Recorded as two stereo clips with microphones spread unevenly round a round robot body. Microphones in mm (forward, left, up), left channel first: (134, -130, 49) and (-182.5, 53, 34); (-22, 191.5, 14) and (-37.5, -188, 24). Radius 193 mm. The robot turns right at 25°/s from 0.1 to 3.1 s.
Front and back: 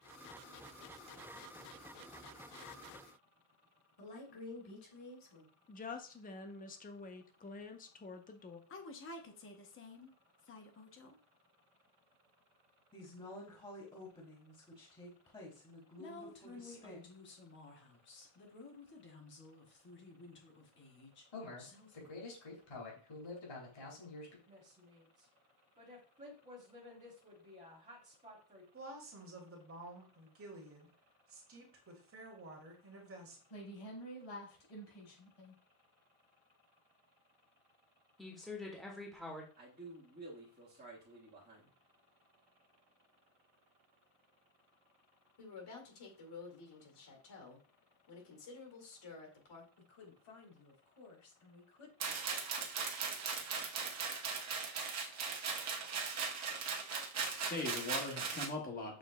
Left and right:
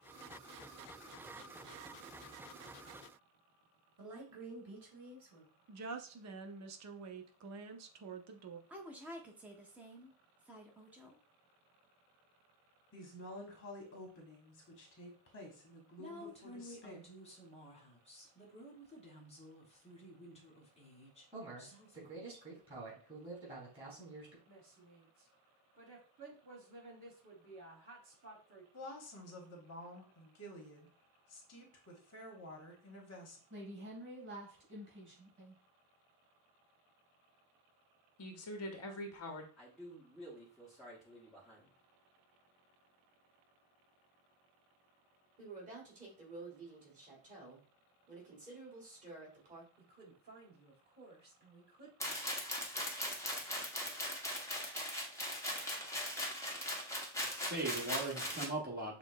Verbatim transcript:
The light green beech leaves were... Just then, Mister Waite glanced toward the door. I wish I could say the same, sighed Ojo. These melancholy openings which take place in the gloom now before despair. Now turn we unto Samar House, that rode with a damsel of thirty winter of age. Homer, the greatest Greek poet, who lived about a thousand years before. Messmates. But if Flint was living, this would be a hot spot for... Blossoms of the balm of Gilead, steeped with fair water in a vessel. Lady Henry laughed impatiently. He exerted every power. I do really feel sorry to leave you behind. We were about to take the road leading to the chateau when a considerable stir at the park. We couldn't find you, of course, and we could... Hey, the water has come up a lot.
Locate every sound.
4.0 s a woman speaking: 45° right, 3 m
5.7 s a woman speaking: 90° right, 0.7 m
8.7 s a woman speaking: 5° right, 0.8 m
12.9 s a woman speaking: 45° left, 1.1 m
16.0 s a woman speaking: 20° left, 1.4 m
21.3 s a man speaking: 15° right, 3.5 m
24.5 s a woman speaking: 140° right, 1.2 m
28.7 s a woman speaking: 115° left, 1.3 m
33.5 s a woman speaking: 30° right, 4 m
38.2 s a woman speaking: 60° left, 0.8 m
39.6 s a man speaking: 175° left, 1.4 m
45.4 s a woman speaking: 20° right, 2 m
49.8 s a woman speaking: 25° right, 2 m
52.0 s a rattle: 165° left, 1.0 m
57.5 s a man speaking: 65° right, 1.3 m